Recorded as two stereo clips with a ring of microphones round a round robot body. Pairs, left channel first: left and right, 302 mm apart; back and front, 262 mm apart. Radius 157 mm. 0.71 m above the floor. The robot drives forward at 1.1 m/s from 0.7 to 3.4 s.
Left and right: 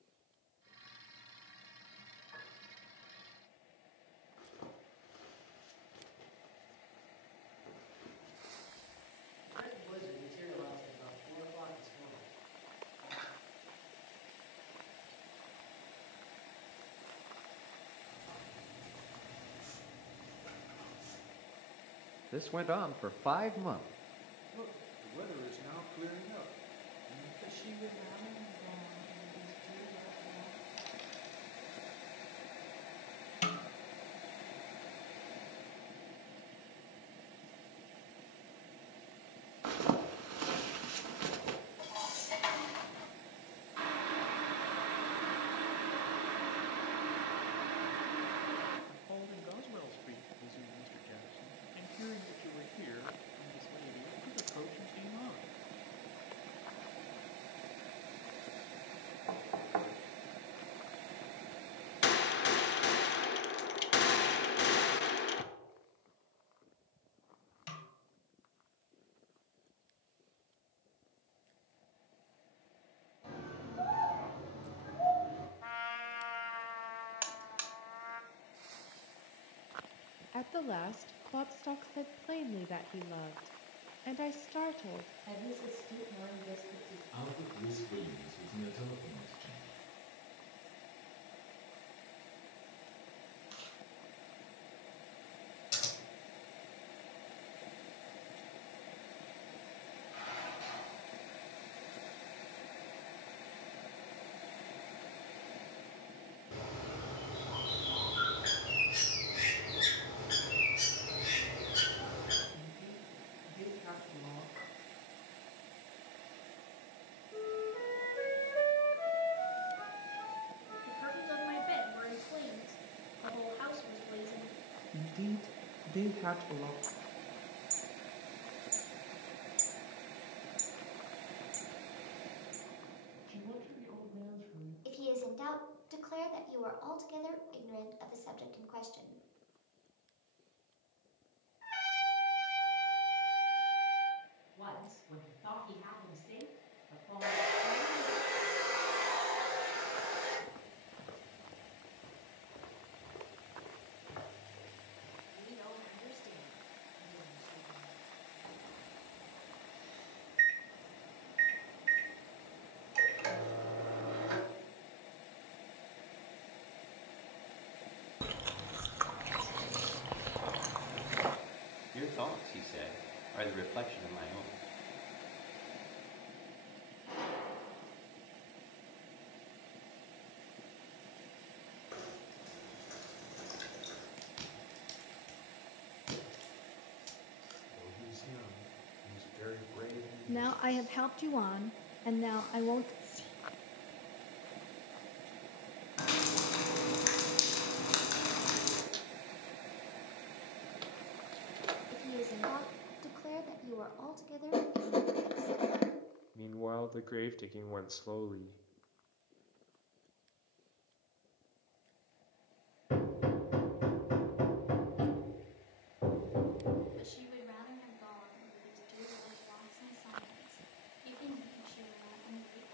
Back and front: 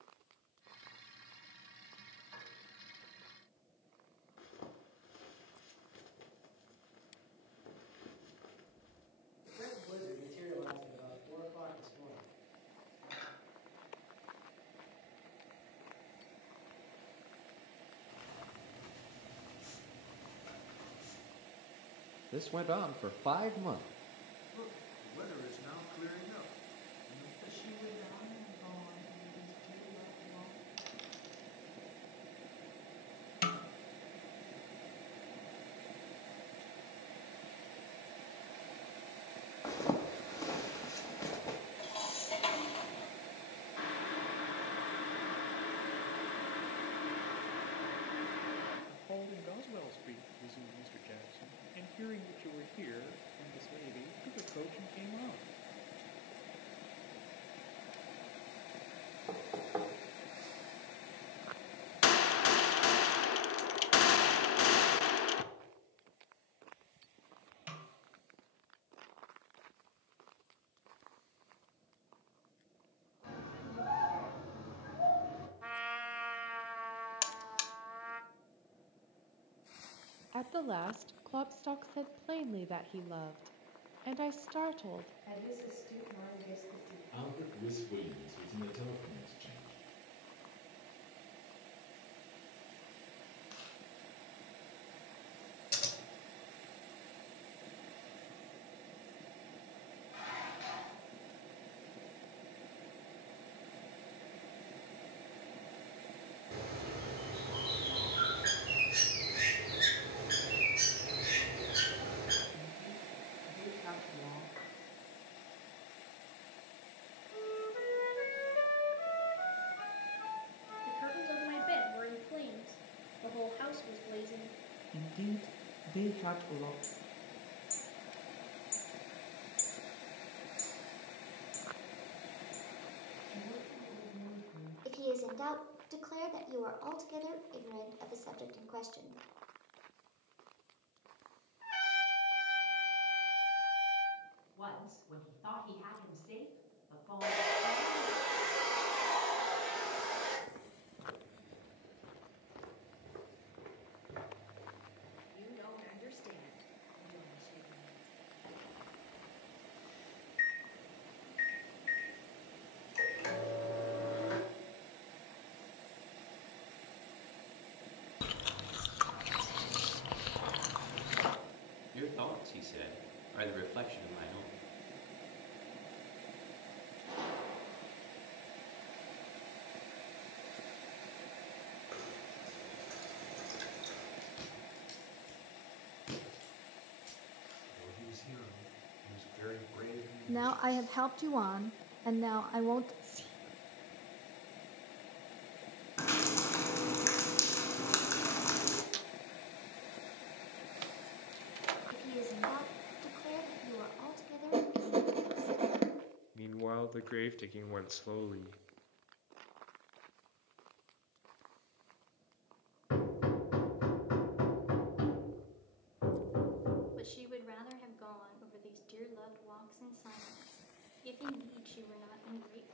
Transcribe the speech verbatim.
What is the material on it? About four o'clock this morning. This went on for five months. Look, the weather is now clearing up. But she would not have gone on to these two left Alden Goswell's speech, resumed Mister Jackson, and hearing that you were here from this lady, took a coach and came on. At the last, Klopstock said plainly that he loved, and I startled. Had his astute mind guessed the secret? Albert Wyss Williams was in a telephone exchange. The whole house was blazing. Indeed, they had a lot. She went to the old man's room. If he is in doubt, declare that you are altogether ignorant of the subject in question. Once, when he thought he had him safe, the phone... You don't understand, rejoined Susan. Your thoughts, he said, are the reflection of my own. He's young. He's very brave. And now I have helped you on, and now I won't. If he is in doubt, declare that you are altogether ignorant. Meanwhile, the grave digging went slowly. But she would rather have gone over these dear loved walks in silence, if indeed she were not hungry.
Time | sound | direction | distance
2.3 | a piano | 80° left | 6.5 m
4.4 | a zipper | 140° left | 1.3 m
9.4 | a man speaking | straight behind | 7 m
13.0 | cutlery clinking | straight behind | 4 m
18.0 | writing | 175° left | 6 m
22.3 | a man speaking | 15° right | 0.6 m
24.5 | a man speaking | 160° right | 1.7 m
27.4 | a woman speaking | 150° right | 3 m
30.8 | a dropped coin | 20° left | 2 m
33.4 | a snare drum | 145° left | 1.1 m
39.6 | a zipper | 105° right | 1.1 m
41.8 | dishes clattering | 110° left | 0.9 m
43.8 | boiling | 130° right | 1.4 m
48.9 | a man speaking | 130° left | 1.0 m
54.4 | scissors | 85° right | 0.6 m
59.3 | knocking | 80° right | 1.2 m
62.0 | a gunshot | 145° left | 0.5 m
67.7 | a snare drum | 85° left | 2 m
73.2 | a scream | 160° left | 3.5 m
75.6 | a trumpet | 85° left | 1.2 m
77.2 | a buzzer | 175° right | 0.7 m
80.3 | a woman speaking | 45° left | 0.5 m
85.3 | a woman speaking | 175° right | 5.5 m
87.1 | a man speaking | 125° left | 3 m
93.5 | chewing | 160° right | 2.5 m
95.7 | scissors | 125° left | 2.5 m
100.1 | dishes clattering | 135° left | 5 m
106.5 | a bird | 55° left | 5 m
112.5 | a man speaking | 90° left | 5 m
114.5 | a piano | 105° left | 3.5 m
117.3 | a flute | 170° left | 1.9 m
120.9 | a woman speaking | 125° left | 1.8 m
124.9 | a man speaking | 150° right | 1.0 m
126.8 | hammering | 135° right | 1.6 m
133.3 | a woman speaking | 160° right | 5.5 m
134.8 | a woman speaking | 75° left | 2.5 m
141.6 | a trumpet | 150° left | 2.5 m
144.6 | a woman speaking | 150° left | 4.5 m
147.2 | a hair dryer | 95° left | 6.5 m
150.5 | footsteps | 45° left | 1.6 m
155.3 | a woman speaking | 135° left | 2.5 m
158.4 | a microwave | 130° right | 2.5 m
168.2 | chewing | 170° right | 0.6 m
171.9 | a man speaking | 5° left | 1.8 m
177.1 | a gunshot | 75° left | 5.5 m
181.9 | knocking | 40° left | 2.5 m
184.2 | chewing | 115° right | 2.5 m
187.7 | a man speaking | 170° left | 2.5 m
190.3 | a woman speaking | 60° left | 0.6 m
193.0 | whispering | 40° left | 0.5 m
196.0 | dripping | 100° left | 1.2 m
198.9 | a squeak | 15° right | 0.6 m
201.9 | a woman speaking | 170° left | 1.3 m
204.5 | writing | 40° left | 0.9 m
206.3 | a man speaking | 165° left | 0.6 m
212.9 | hammering | 160° left | 2.5 m
217.0 | a woman speaking | 95° left | 2.5 m